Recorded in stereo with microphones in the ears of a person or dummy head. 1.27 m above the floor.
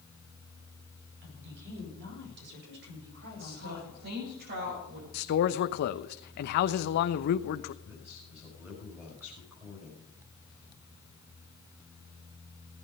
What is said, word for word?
And when he came nigh to Sir Tristram, he cried on high. Cleaned trout would... Stores were closed, and houses along the route were... Dr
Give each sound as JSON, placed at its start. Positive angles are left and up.
{"t": 1.2, "sound": "a woman speaking", "side_deg": -60, "distance_m": 6.0}
{"t": 3.4, "sound": "a woman speaking", "side_deg": -50, "distance_m": 6.0}
{"t": 5.1, "sound": "a man speaking", "side_deg": 60, "distance_m": 0.8}
{"t": 7.8, "sound": "a man speaking", "side_deg": -5, "distance_m": 4.5}